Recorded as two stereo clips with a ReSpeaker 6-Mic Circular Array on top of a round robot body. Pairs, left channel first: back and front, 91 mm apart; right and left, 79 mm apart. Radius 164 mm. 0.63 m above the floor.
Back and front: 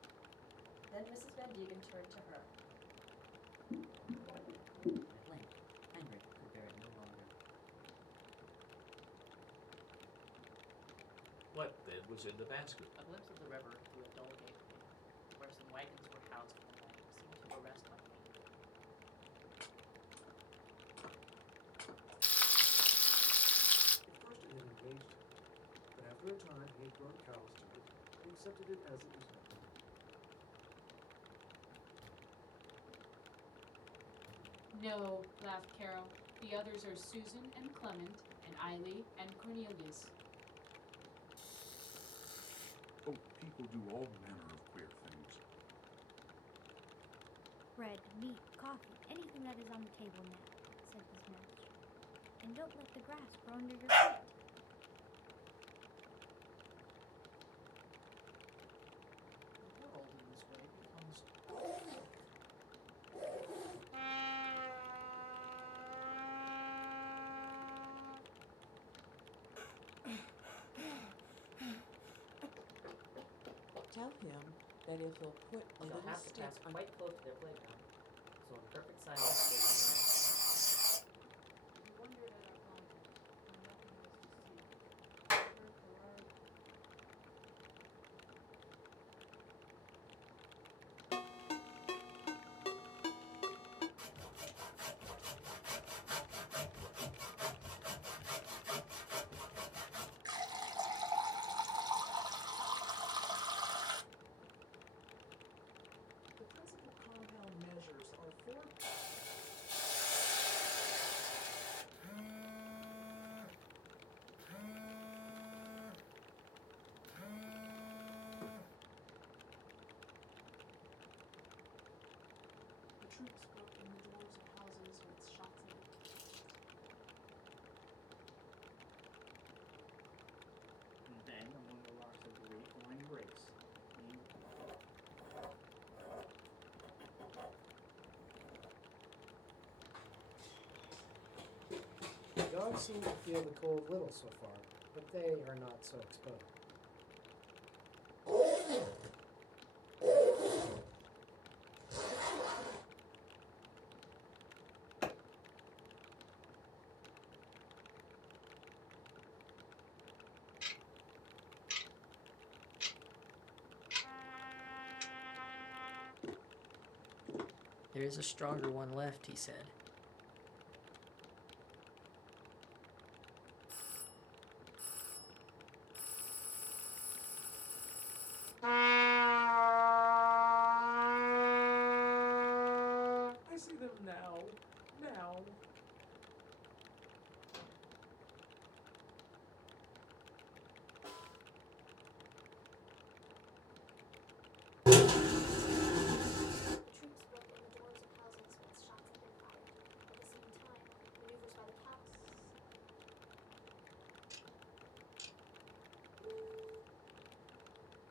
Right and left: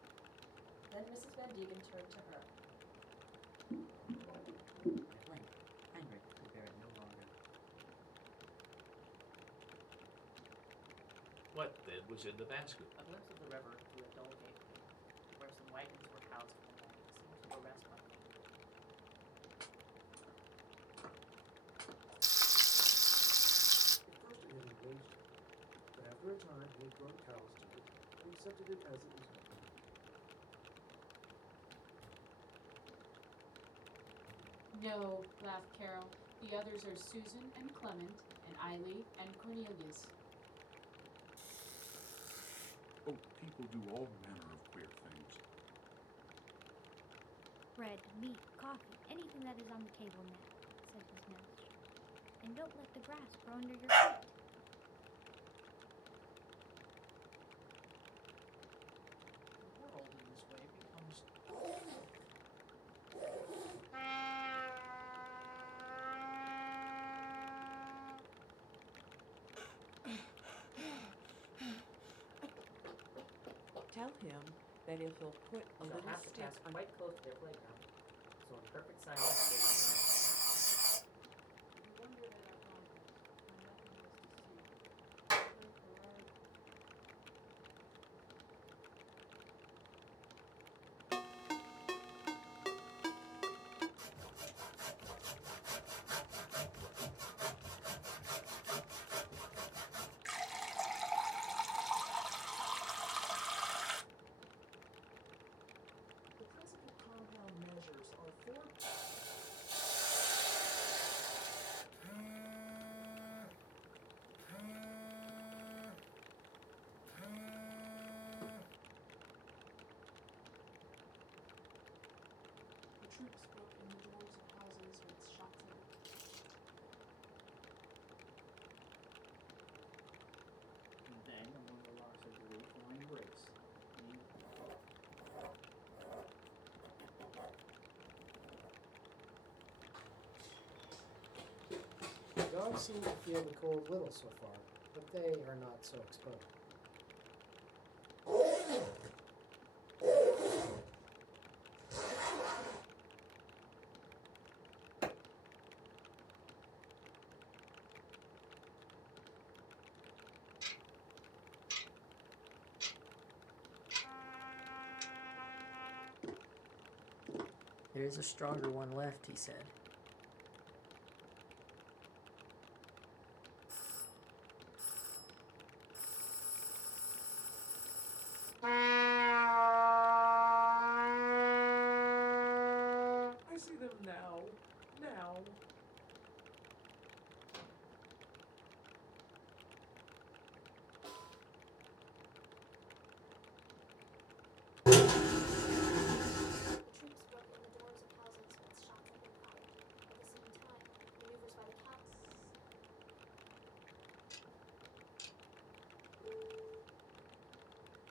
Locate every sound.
0.9 s a woman speaking: 115° left, 2 m
3.7 s boiling: 100° right, 0.9 m
5.1 s a man speaking: 140° left, 1.5 m
11.5 s a man speaking: 160° left, 1.2 m
13.0 s a man speaking: 75° left, 1.1 m
17.5 s dripping: 25° left, 0.5 m
19.6 s chopping: 115° left, 2.5 m
22.2 s frying: 115° left, 0.5 m
24.1 s a man speaking: 95° left, 2.0 m
29.5 s a cupboard door: 35° left, 1.0 m
34.7 s a woman speaking: 95° left, 2 m
41.4 s a squeak: 150° left, 1.2 m
43.1 s a man speaking: 135° right, 0.7 m
47.8 s a woman speaking: 140° right, 0.5 m
53.9 s a dog barking: 50° left, 1.0 m
59.6 s a man speaking: 15° right, 1.1 m
61.5 s a zipper: 105° left, 1.7 m
63.9 s a trumpet: 10° right, 0.5 m
69.6 s breathing: 150° right, 0.9 m
72.6 s running footsteps: 85° left, 1.2 m; by 73.8 s 110° right, 0.9 m
73.9 s a woman speaking: 160° left, 0.7 m
75.8 s a man speaking: 50° right, 1.0 m
79.2 s writing: 40° left, 1.0 m
81.8 s a woman speaking: 115° left, 2 m
85.3 s a clap: 70° left, 1.7 m
91.1 s a ringtone: straight behind, 0.6 m
94.0 s sawing: 75° left, 1.6 m
100.2 s a running tap: 5° left, 0.6 m
106.4 s a woman speaking: 120° left, 2.5 m
108.8 s a hiss: 110° left, 2.0 m
111.9 s a phone buzzing: 60° right, 1.0 m
118.4 s a thud: 115° right, 0.7 m
123.0 s a woman speaking: 120° left, 2.0 m
125.9 s crumpling: 130° right, 0.6 m
131.1 s a man speaking: 105° right, 1.2 m
134.3 s writing: 100° left, 2 m
139.9 s running footsteps: 85° left, 1.8 m; by 143.4 s 65° right, 1.2 m
142.4 s a man speaking: 60° left, 1.0 m
148.3 s a zipper: 45° left, 0.8 m
155.0 s a clap: 95° left, 1.4 m
160.6 s ticking: 75° left, 2 m
164.0 s a trumpet: 115° right, 0.6 m
166.2 s tapping: 110° left, 1.1 m
167.9 s a man speaking: 95° right, 0.6 m
173.7 s a doorbell: 120° left, 1.1 m
178.6 s a trumpet: 125° left, 1.3 m
183.5 s a woman speaking: 135° right, 1.4 m
187.5 s a microwave: 140° left, 1.0 m
191.0 s a snare drum: 65° left, 0.8 m
194.9 s a drill: 45° right, 1.0 m
196.9 s a woman speaking: 120° left, 1.5 m
202.1 s crumpling: 150° left, 1.0 m
204.3 s ticking: 50° right, 0.7 m
206.2 s a piano: 15° right, 0.7 m